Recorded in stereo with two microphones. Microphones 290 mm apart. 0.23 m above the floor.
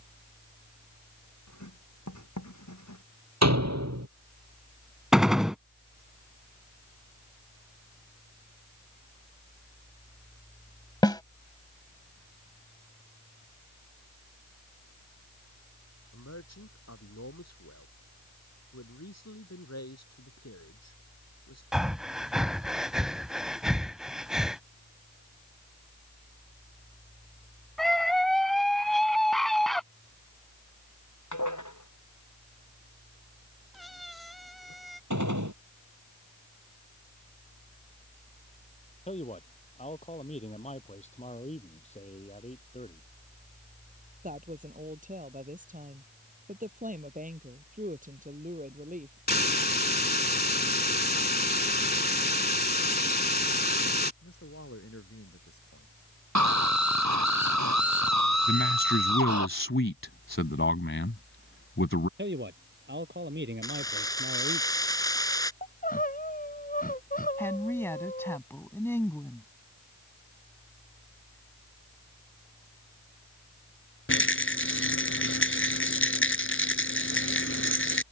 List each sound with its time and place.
1.5 s writing: 80° left
3.4 s a door slam: 65° right (ahead or behind)
5.1 s a gunshot: centre (ahead or behind)
11.0 s a snare drum: 15° left (ahead or behind)
16.1 s a man speaking: 60° left (ahead or behind)
21.7 s breathing: centre (ahead or behind)
27.8 s a scream: centre (ahead or behind)
31.3 s dishes clattering: 80° left
33.7 s a cat meowing: centre (ahead or behind)
35.1 s a gunshot: 80° right
39.1 s a man speaking: 25° left (ahead or behind)
44.2 s a woman speaking: 25° right (ahead or behind)
49.3 s a hiss: 35° left (ahead or behind)
54.2 s a man speaking: 50° left (ahead or behind)
56.4 s a scream: 70° right (ahead or behind)
58.5 s a man speaking: 45° left (ahead or behind)
62.2 s a man speaking: 40° right (ahead or behind)
63.6 s keys jangling: 15° left (ahead or behind)
65.6 s crying: 30° left (ahead or behind)
67.4 s a woman speaking: 10° left (ahead or behind)
74.1 s a rattle: 45° left (ahead or behind)